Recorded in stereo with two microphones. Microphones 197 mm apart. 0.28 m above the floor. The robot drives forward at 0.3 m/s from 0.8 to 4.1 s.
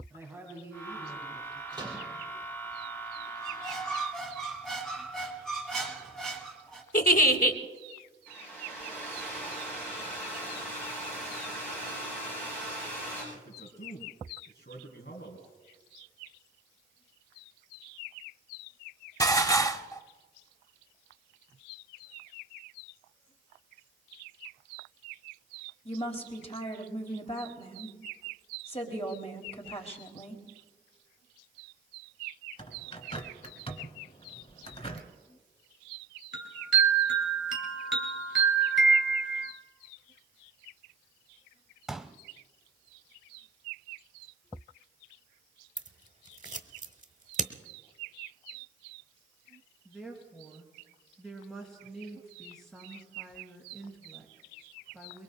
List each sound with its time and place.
0.1 s a woman speaking: 15° right (ahead or behind), 2.0 m; by 1.6 s 10° right (ahead or behind), 2 m
1.7 s a microwave: 20° right (ahead or behind), 5 m
3.4 s a squeak: 5° left (ahead or behind), 1.7 m
6.9 s a giggle: 50° left (ahead or behind), 0.8 m
8.3 s a hair dryer: 10° left (ahead or behind), 7.5 m
13.3 s a man speaking: 70° left (ahead or behind), 3.5 m
19.2 s dishes clattering: 20° left (ahead or behind), 0.6 m
25.9 s a woman speaking: 30° left (ahead or behind), 1.6 m
32.6 s a bird: 35° left (ahead or behind), 1.5 m
36.3 s a chime: 75° left (ahead or behind), 2.5 m
41.9 s a pop: centre (ahead or behind), 0.6 m
45.8 s scissors: 40° right (ahead or behind), 0.7 m
49.9 s a woman speaking: centre (ahead or behind), 4 m